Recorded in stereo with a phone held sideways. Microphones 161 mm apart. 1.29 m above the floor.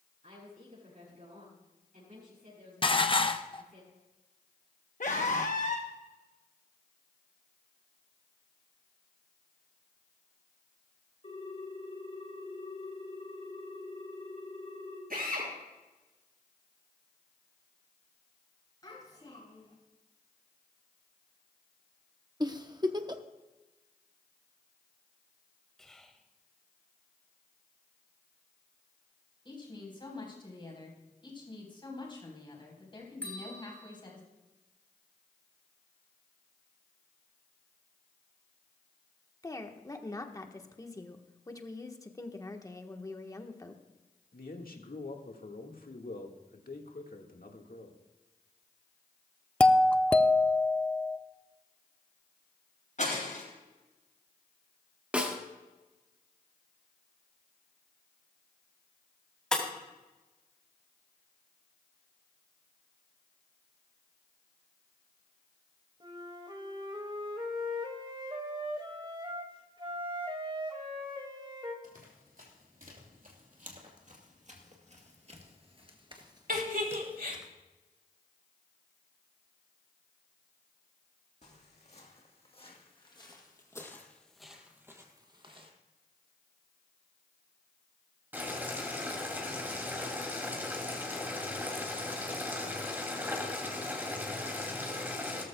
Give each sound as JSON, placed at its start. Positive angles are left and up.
{"t": 0.2, "sound": "a woman speaking", "side_deg": -60, "distance_m": 7.0}
{"t": 2.8, "sound": "dishes clattering", "side_deg": 35, "distance_m": 0.6}
{"t": 5.0, "sound": "a scream", "side_deg": 55, "distance_m": 0.8}
{"t": 11.2, "sound": "a ringtone", "side_deg": 45, "distance_m": 3.5}
{"t": 15.1, "sound": "a drill", "side_deg": -75, "distance_m": 7.0}
{"t": 18.8, "sound": "a child speaking", "side_deg": 30, "distance_m": 7.0}
{"t": 22.4, "sound": "a giggle", "side_deg": -30, "distance_m": 0.7}
{"t": 25.8, "sound": "whispering", "side_deg": 5, "distance_m": 1.7}
{"t": 29.4, "sound": "a woman speaking", "side_deg": 35, "distance_m": 4.0}
{"t": 33.2, "sound": "a bell", "side_deg": 10, "distance_m": 4.5}
{"t": 39.4, "sound": "a woman speaking", "side_deg": 20, "distance_m": 1.2}
{"t": 44.3, "sound": "a man speaking", "side_deg": 70, "distance_m": 1.6}
{"t": 49.6, "sound": "a doorbell", "side_deg": 5, "distance_m": 0.5}
{"t": 53.0, "sound": "breaking glass", "side_deg": 55, "distance_m": 6.5}
{"t": 55.1, "sound": "a snare drum", "side_deg": -10, "distance_m": 1.7}
{"t": 59.5, "sound": "breaking glass", "side_deg": 5, "distance_m": 2.5}
{"t": 66.0, "sound": "a flute", "side_deg": -30, "distance_m": 1.6}
{"t": 71.8, "sound": "running footsteps", "side_deg": -65, "distance_m": 3.5}
{"t": 76.5, "sound": "a giggle", "side_deg": -70, "distance_m": 1.8}
{"t": 81.4, "sound": "footsteps", "side_deg": 50, "distance_m": 3.0}
{"t": 88.3, "sound": "boiling", "side_deg": -15, "distance_m": 2.5}